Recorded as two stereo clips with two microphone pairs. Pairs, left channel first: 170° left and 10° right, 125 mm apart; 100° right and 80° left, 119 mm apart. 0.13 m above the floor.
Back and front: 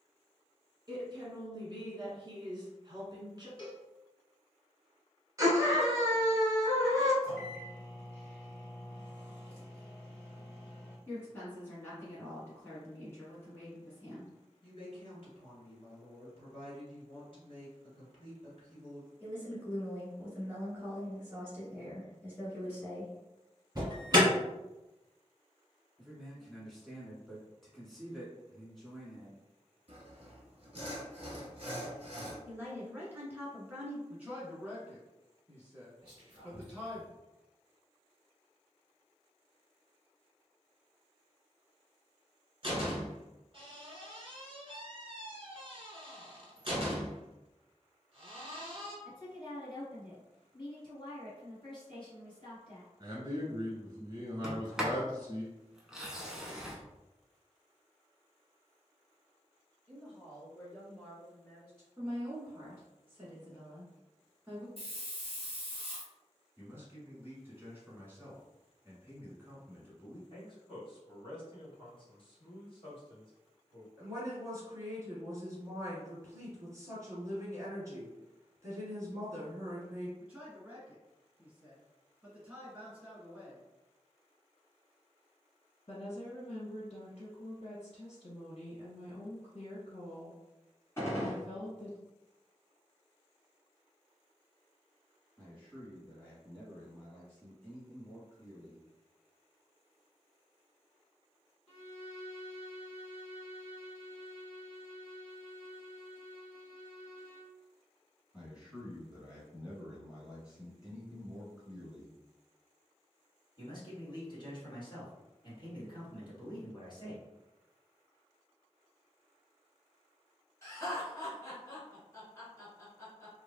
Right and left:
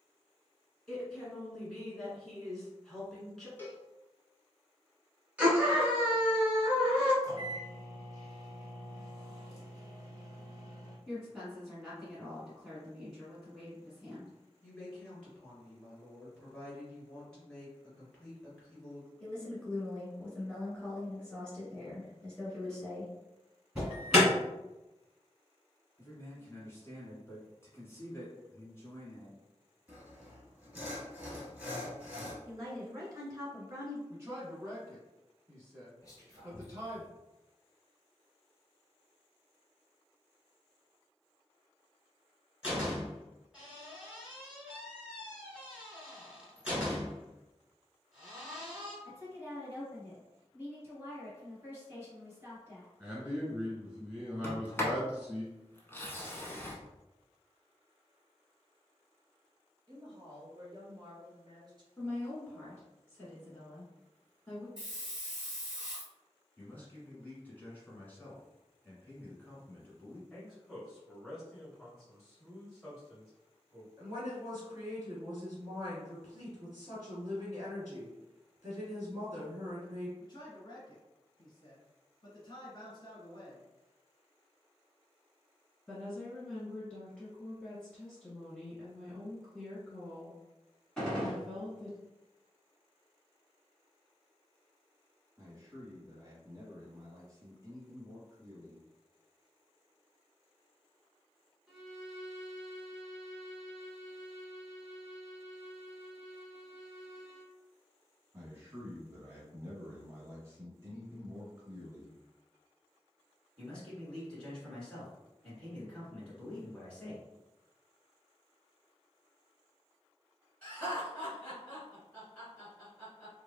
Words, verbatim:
It can only be that he is helping Ch- Your expenses are nothing at all, declared the Major with a wave of his hand. You may count upon me, my lord, provided you want to make a complete upheaval. He listened gloomily, with a melancholy and exhausted air, as though he would say, every man can understand it, but to conceive it and join it. He lighted right on top of Brownie. We tried to wreck it, he said, but the tide... meaning to wire it from the first station we stopped at. Andy agreed with me, and I was glad to see. In the hall, where young Marvin managed. For my own part, said Isabella, I would. You must give me leave to judge for myself, and pay me the compliment to believe. Hank's hoofs were resting upon some smooth substance. And when it was created, was his mind replete with such a living energy that in his mother heard made. We tried to wreck it, he said, but the tide bounced out of the way. But as I remembered Doctor Corbrett's testimony and my own clear call, I felt that. I assure you that I have never in my life seen anything more clearly. I assure you that I have never in my life seen anything more clearly. You must give me leave to judge for myself, and pay me the compliment to believe in what I say.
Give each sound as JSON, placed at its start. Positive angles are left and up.
{"t": 0.9, "sound": "a woman speaking", "azimuth_deg": -20, "distance_m": 1.4}
{"t": 3.6, "sound": "a cowbell", "azimuth_deg": -170, "distance_m": 1.0}
{"t": 5.4, "sound": "a scream", "azimuth_deg": 15, "distance_m": 1.3}
{"t": 7.2, "sound": "a microwave", "azimuth_deg": 125, "distance_m": 1.5}
{"t": 11.1, "sound": "a woman speaking", "azimuth_deg": 165, "distance_m": 1.3}
{"t": 14.6, "sound": "a woman speaking", "azimuth_deg": 175, "distance_m": 1.9}
{"t": 19.2, "sound": "a woman speaking", "azimuth_deg": -35, "distance_m": 1.5}
{"t": 23.8, "sound": "an alarm", "azimuth_deg": -5, "distance_m": 1.9}
{"t": 26.0, "sound": "a man speaking", "azimuth_deg": -110, "distance_m": 1.1}
{"t": 29.9, "sound": "sawing", "azimuth_deg": 5, "distance_m": 1.2}
{"t": 32.5, "sound": "a woman speaking", "azimuth_deg": 55, "distance_m": 1.5}
{"t": 34.1, "sound": "a man speaking", "azimuth_deg": 60, "distance_m": 1.4}
{"t": 36.0, "sound": "whispering", "azimuth_deg": -75, "distance_m": 1.2}
{"t": 42.6, "sound": "a door slam", "azimuth_deg": 0, "distance_m": 1.1}
{"t": 49.0, "sound": "a woman speaking", "azimuth_deg": 145, "distance_m": 1.7}
{"t": 53.0, "sound": "a man speaking", "azimuth_deg": 10, "distance_m": 1.6}
{"t": 54.4, "sound": "a sliding door", "azimuth_deg": -90, "distance_m": 0.6}
{"t": 59.9, "sound": "a woman speaking", "azimuth_deg": 105, "distance_m": 1.9}
{"t": 62.0, "sound": "a woman speaking", "azimuth_deg": -45, "distance_m": 1.1}
{"t": 64.8, "sound": "a hiss", "azimuth_deg": 0, "distance_m": 1.0}
{"t": 66.6, "sound": "a man speaking", "azimuth_deg": -50, "distance_m": 1.3}
{"t": 70.3, "sound": "a man speaking", "azimuth_deg": 170, "distance_m": 1.9}
{"t": 74.0, "sound": "a woman speaking", "azimuth_deg": 40, "distance_m": 1.1}
{"t": 80.2, "sound": "a man speaking", "azimuth_deg": -85, "distance_m": 1.8}
{"t": 85.9, "sound": "a woman speaking", "azimuth_deg": 180, "distance_m": 1.8}
{"t": 91.0, "sound": "a gunshot", "azimuth_deg": -175, "distance_m": 1.3}
{"t": 95.4, "sound": "a man speaking", "azimuth_deg": 105, "distance_m": 1.6}
{"t": 101.7, "sound": "a violin", "azimuth_deg": 160, "distance_m": 1.2}
{"t": 108.3, "sound": "a man speaking", "azimuth_deg": 65, "distance_m": 1.6}
{"t": 113.6, "sound": "a man speaking", "azimuth_deg": 180, "distance_m": 1.5}
{"t": 120.6, "sound": "laughter", "azimuth_deg": -160, "distance_m": 1.6}